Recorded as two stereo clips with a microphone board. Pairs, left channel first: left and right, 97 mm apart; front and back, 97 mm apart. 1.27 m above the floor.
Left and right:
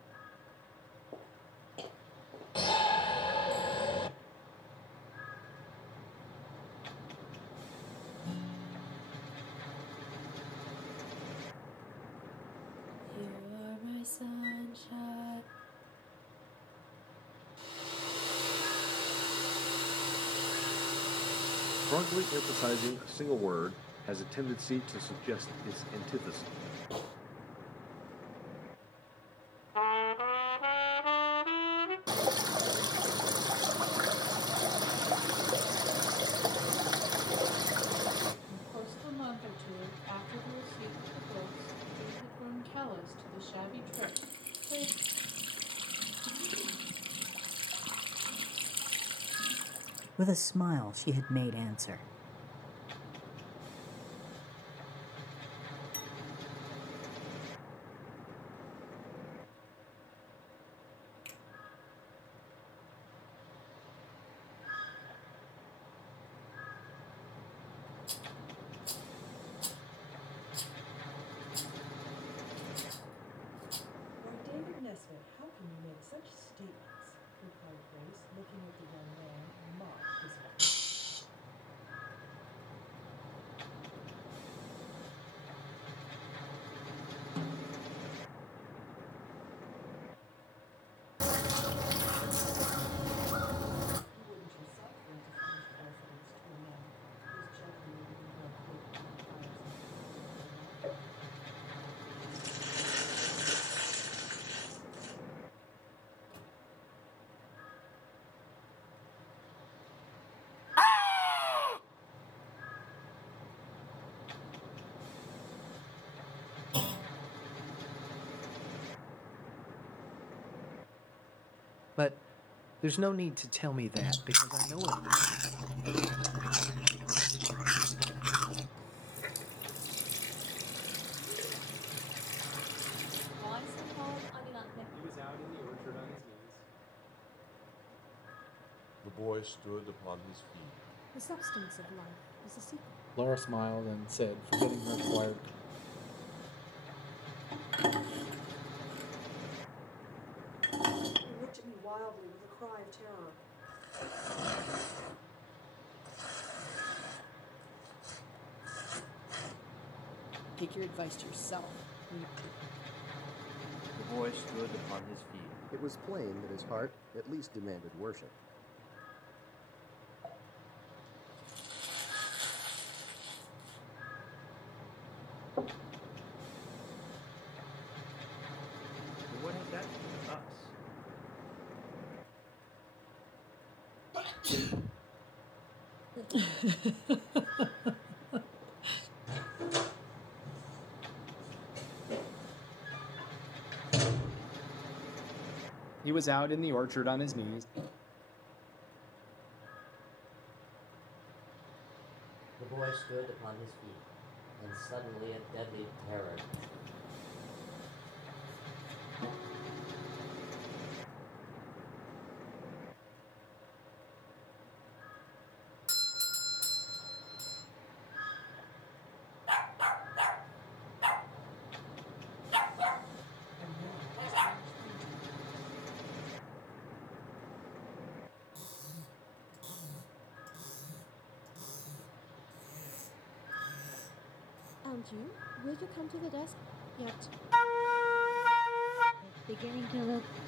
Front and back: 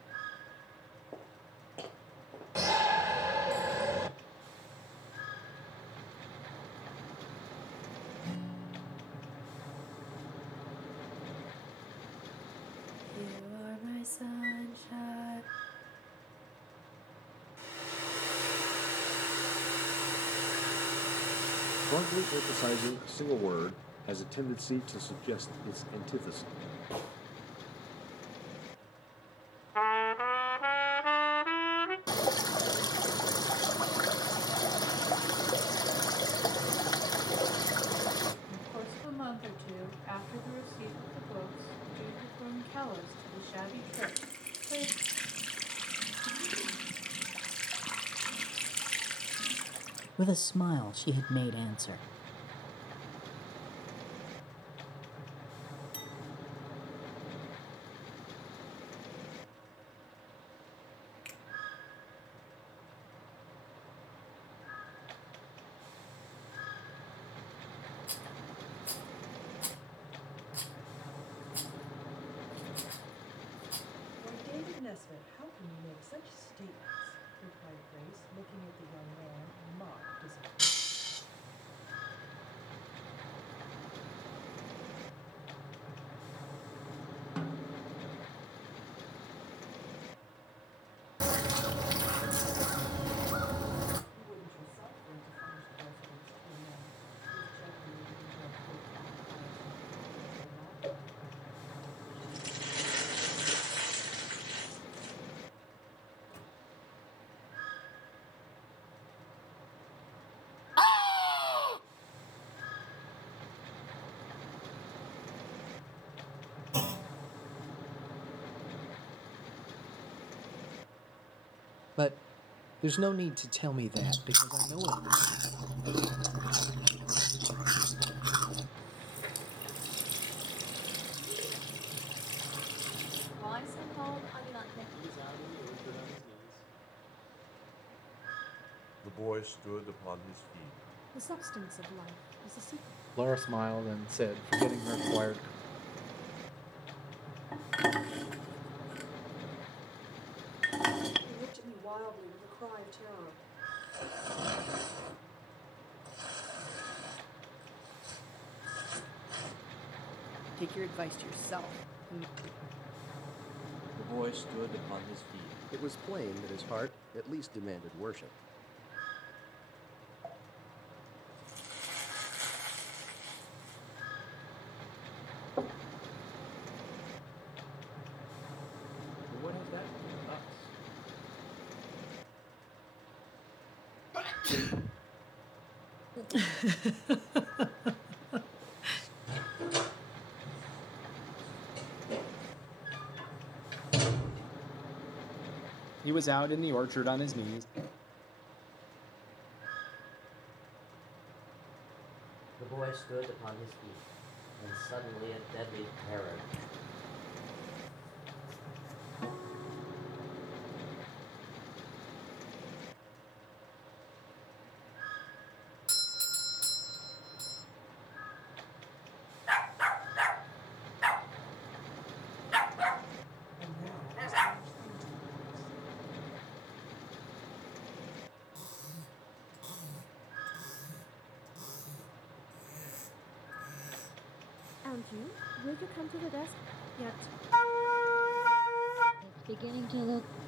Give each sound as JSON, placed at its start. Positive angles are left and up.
{"t": 1.1, "sound": "footsteps", "azimuth_deg": -120, "distance_m": 5.5}
{"t": 2.5, "sound": "a shout", "azimuth_deg": 125, "distance_m": 1.5}
{"t": 8.2, "sound": "a guitar", "azimuth_deg": -100, "distance_m": 7.0}
{"t": 12.9, "sound": "singing", "azimuth_deg": -115, "distance_m": 1.5}
{"t": 14.4, "sound": "a flute", "azimuth_deg": -70, "distance_m": 2.5}
{"t": 17.6, "sound": "a hair dryer", "azimuth_deg": -115, "distance_m": 3.5}
{"t": 21.9, "sound": "a man speaking", "azimuth_deg": -15, "distance_m": 1.2}
{"t": 26.9, "sound": "a gunshot", "azimuth_deg": -110, "distance_m": 5.0}
{"t": 29.8, "sound": "a trumpet", "azimuth_deg": 75, "distance_m": 0.9}
{"t": 32.1, "sound": "dripping", "azimuth_deg": -45, "distance_m": 1.0}
{"t": 38.4, "sound": "a woman speaking", "azimuth_deg": -105, "distance_m": 5.5}
{"t": 43.9, "sound": "a running tap", "azimuth_deg": -80, "distance_m": 0.8}
{"t": 50.2, "sound": "a man speaking", "azimuth_deg": -30, "distance_m": 0.6}
{"t": 55.9, "sound": "a clink", "azimuth_deg": -20, "distance_m": 3.0}
{"t": 61.2, "sound": "a finger snap", "azimuth_deg": -85, "distance_m": 3.0}
{"t": 68.1, "sound": "a rattle", "azimuth_deg": -110, "distance_m": 4.0}
{"t": 74.2, "sound": "a woman speaking", "azimuth_deg": -85, "distance_m": 5.0}
{"t": 80.6, "sound": "breaking glass", "azimuth_deg": -85, "distance_m": 8.5}
{"t": 87.4, "sound": "a snare drum", "azimuth_deg": -100, "distance_m": 1.4}
{"t": 91.2, "sound": "a bird", "azimuth_deg": -135, "distance_m": 1.7}
{"t": 94.1, "sound": "a woman speaking", "azimuth_deg": -105, "distance_m": 7.0}
{"t": 100.8, "sound": "crumpling", "azimuth_deg": -140, "distance_m": 8.5}
{"t": 106.1, "sound": "a microwave", "azimuth_deg": -60, "distance_m": 2.5}
{"t": 110.8, "sound": "a scream", "azimuth_deg": 25, "distance_m": 0.8}
{"t": 116.7, "sound": "a clunk", "azimuth_deg": -120, "distance_m": 0.8}
{"t": 122.0, "sound": "a man speaking", "azimuth_deg": -160, "distance_m": 0.6}
{"t": 124.0, "sound": "chewing", "azimuth_deg": -170, "distance_m": 0.6}
{"t": 128.8, "sound": "a running tap", "azimuth_deg": 145, "distance_m": 2.5}
{"t": 133.4, "sound": "a woman speaking", "azimuth_deg": -90, "distance_m": 6.0}
{"t": 134.9, "sound": "a man speaking", "azimuth_deg": -25, "distance_m": 3.5}
{"t": 139.0, "sound": "a man speaking", "azimuth_deg": 60, "distance_m": 1.1}
{"t": 141.1, "sound": "a woman speaking", "azimuth_deg": 135, "distance_m": 1.1}
{"t": 143.2, "sound": "a man speaking", "azimuth_deg": 100, "distance_m": 1.1}
{"t": 144.5, "sound": "dishes clattering", "azimuth_deg": -95, "distance_m": 1.4}
{"t": 151.3, "sound": "a woman speaking", "azimuth_deg": -145, "distance_m": 4.5}
{"t": 153.7, "sound": "tearing paper", "azimuth_deg": 145, "distance_m": 2.5}
{"t": 160.6, "sound": "a woman speaking", "azimuth_deg": 105, "distance_m": 0.9}
{"t": 162.4, "sound": "snoring", "azimuth_deg": -155, "distance_m": 6.5}
{"t": 164.0, "sound": "a man speaking", "azimuth_deg": 160, "distance_m": 1.4}
{"t": 165.7, "sound": "a man speaking", "azimuth_deg": -90, "distance_m": 0.6}
{"t": 170.2, "sound": "crumpling", "azimuth_deg": -120, "distance_m": 4.5}
{"t": 175.6, "sound": "knocking", "azimuth_deg": -120, "distance_m": 1.6}
{"t": 179.3, "sound": "a man speaking", "azimuth_deg": 5, "distance_m": 1.1}
{"t": 184.1, "sound": "a sneeze", "azimuth_deg": -75, "distance_m": 1.7}
{"t": 186.2, "sound": "a giggle", "azimuth_deg": -90, "distance_m": 0.8}
{"t": 189.3, "sound": "a dog barking", "azimuth_deg": -145, "distance_m": 8.0}
{"t": 196.0, "sound": "a man speaking", "azimuth_deg": 40, "distance_m": 0.8}
{"t": 197.7, "sound": "a thud", "azimuth_deg": -80, "distance_m": 3.5}
{"t": 202.6, "sound": "a man speaking", "azimuth_deg": -75, "distance_m": 3.5}
{"t": 206.5, "sound": "footsteps", "azimuth_deg": -75, "distance_m": 1.7}
{"t": 209.2, "sound": "a guitar", "azimuth_deg": -75, "distance_m": 5.0}
{"t": 215.9, "sound": "a doorbell", "azimuth_deg": -145, "distance_m": 4.5}
{"t": 219.5, "sound": "a dog barking", "azimuth_deg": -95, "distance_m": 4.0}
{"t": 223.6, "sound": "a woman speaking", "azimuth_deg": -90, "distance_m": 6.0}
{"t": 228.6, "sound": "cutlery clinking", "azimuth_deg": -100, "distance_m": 7.0}
{"t": 234.8, "sound": "a woman speaking", "azimuth_deg": 70, "distance_m": 0.7}
{"t": 237.5, "sound": "a flute", "azimuth_deg": -5, "distance_m": 1.2}
{"t": 239.2, "sound": "singing", "azimuth_deg": -160, "distance_m": 0.6}